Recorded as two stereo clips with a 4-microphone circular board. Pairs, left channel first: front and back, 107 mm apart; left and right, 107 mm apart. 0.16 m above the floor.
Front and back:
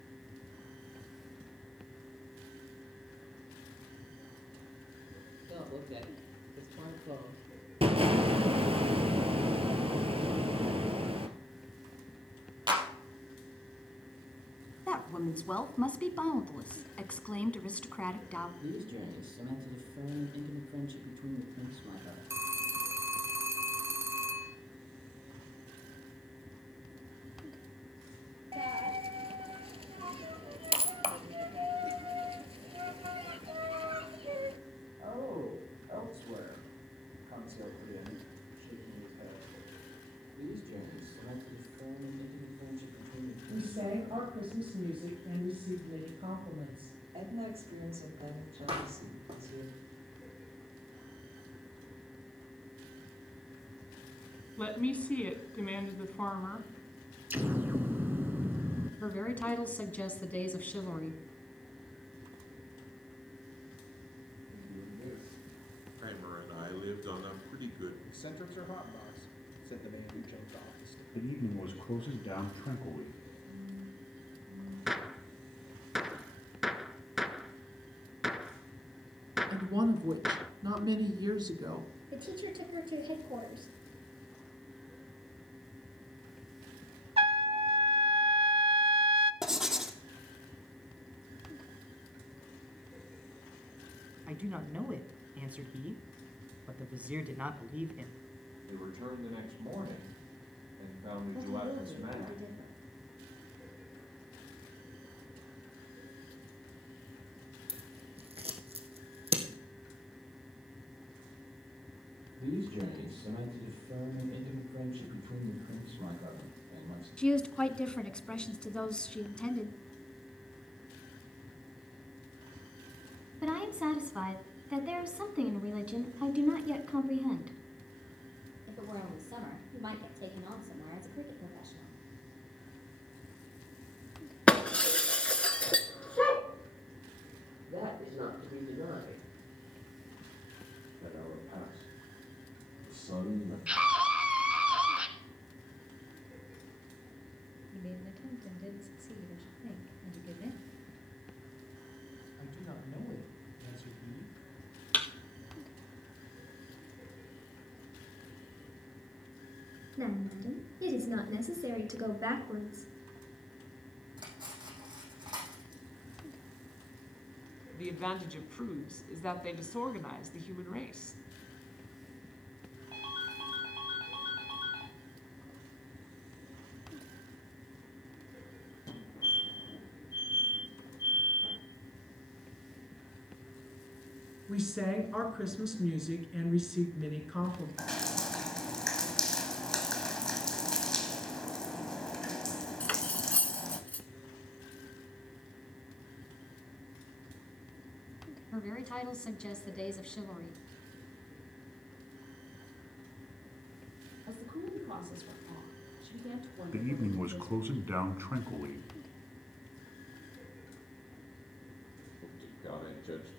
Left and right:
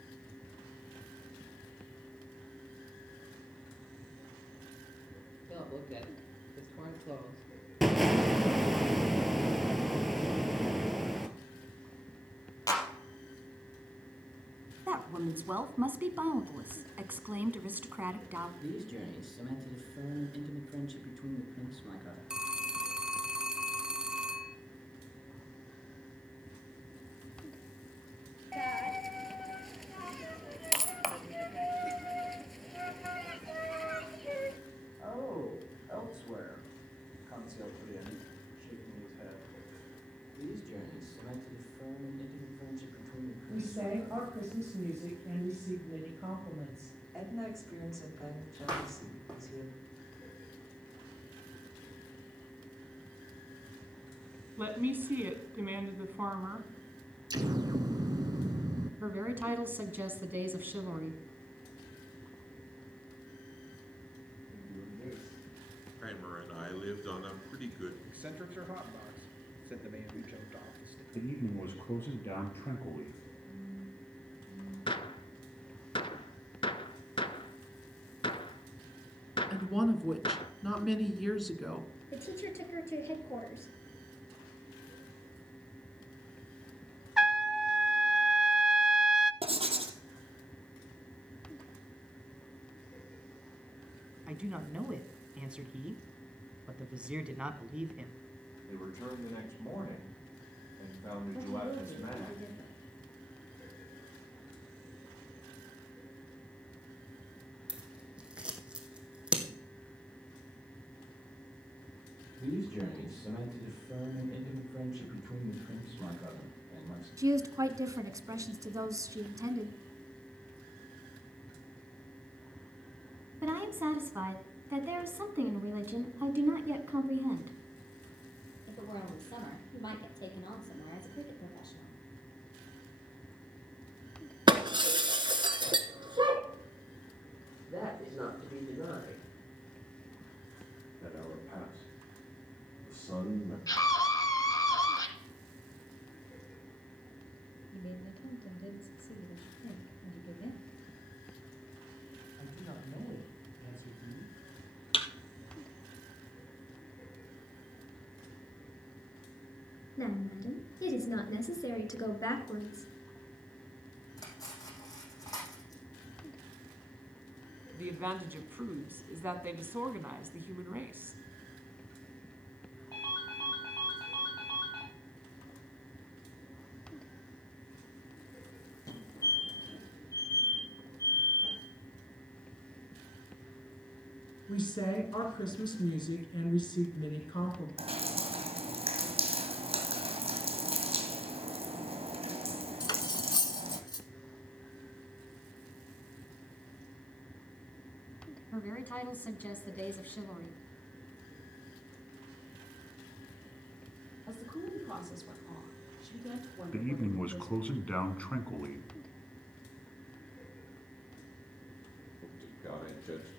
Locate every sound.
5.5 s a man speaking: 160° left, 4.5 m; by 7.4 s 170° left, 3.5 m
7.8 s an explosion: straight behind, 1.2 m
12.7 s a clap: 140° left, 3 m
14.9 s a woman speaking: 55° right, 1.1 m
18.6 s a man speaking: straight behind, 2.5 m
22.3 s a phone ringing: 165° right, 0.8 m
28.5 s a dropped coin: straight behind, 0.9 m
35.0 s a man speaking: 175° right, 9 m
40.4 s a man speaking: 175° right, 8.5 m
43.5 s a woman speaking: 165° right, 5 m
47.1 s a woman speaking: straight behind, 10 m
48.7 s a door slam: 170° left, 6 m
54.6 s a woman speaking: 55° right, 1.7 m
57.3 s an explosion: 115° right, 1.0 m
59.0 s a woman speaking: 50° right, 1.6 m
64.5 s a man speaking: 175° right, 4 m
66.0 s a man speaking: 170° left, 2.0 m
68.0 s a man speaking: 20° right, 2.5 m
71.1 s a man speaking: 25° left, 3 m
73.4 s a phone buzzing: 175° left, 8.5 m
74.9 s a gunshot: 95° left, 0.8 m
79.5 s a woman speaking: straight behind, 1.5 m
82.1 s a woman speaking: 150° left, 3 m
87.2 s a trumpet: 175° right, 0.6 m
89.4 s writing: 95° right, 1.6 m
94.3 s a man speaking: 140° right, 1.0 m
98.7 s a man speaking: 150° left, 6 m
101.3 s a woman speaking: 165° left, 3.5 m
107.7 s scissors: 170° right, 2.5 m
112.4 s a man speaking: 175° right, 9 m
117.2 s a woman speaking: 75° right, 1.2 m
123.4 s a woman speaking: 120° right, 1.5 m
128.7 s a woman speaking: 135° left, 4 m
134.5 s breaking glass: 75° right, 1.3 m
137.7 s a woman speaking: 170° right, 6.5 m
141.0 s a man speaking: 165° left, 9.5 m
143.7 s a scream: 110° left, 1.7 m
147.7 s a woman speaking: 90° left, 3.5 m
152.4 s a man speaking: 30° left, 4.5 m
154.9 s a thud: 75° left, 1.3 m
160.0 s a woman speaking: 135° left, 2.5 m
164.2 s cutlery clinking: 140° left, 4.5 m
167.7 s a woman speaking: 65° right, 1.2 m
172.9 s a ringtone: 150° left, 5.5 m
178.9 s a fire alarm: 45° left, 4 m
184.5 s a woman speaking: 95° left, 2.5 m
187.8 s dripping: 85° right, 1.9 m
192.8 s cutlery clinking: 70° left, 0.9 m
198.5 s a woman speaking: 60° left, 1.3 m
204.3 s a woman speaking: 175° right, 5.5 m
206.7 s a man speaking: 150° left, 1.7 m
212.2 s a man speaking: 25° left, 2 m